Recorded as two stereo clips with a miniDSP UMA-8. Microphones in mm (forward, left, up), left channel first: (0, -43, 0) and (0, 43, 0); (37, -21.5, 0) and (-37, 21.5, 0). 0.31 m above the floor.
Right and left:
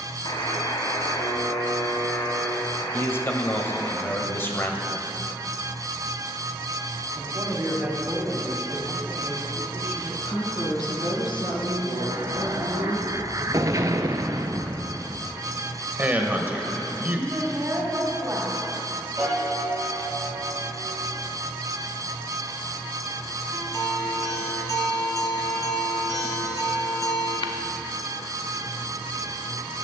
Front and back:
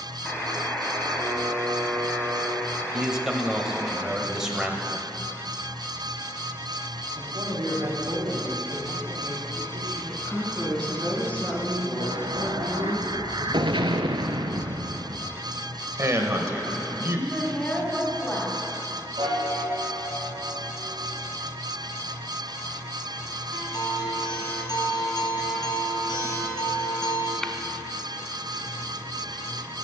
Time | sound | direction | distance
0.2 | a buzzer | 110° right | 1.7 m
2.9 | a man speaking | 130° right | 1.2 m
7.2 | a man speaking | 145° left | 1.9 m
10.2 | a woman speaking | 100° right | 3 m
12.0 | an explosion | 135° left | 0.7 m
16.0 | a man speaking | 140° left | 1.3 m
17.3 | a woman speaking | 40° left | 2.5 m
19.2 | a piano | straight behind | 3.5 m
23.5 | a guitar | 50° right | 1.9 m
27.4 | tapping | 110° right | 0.7 m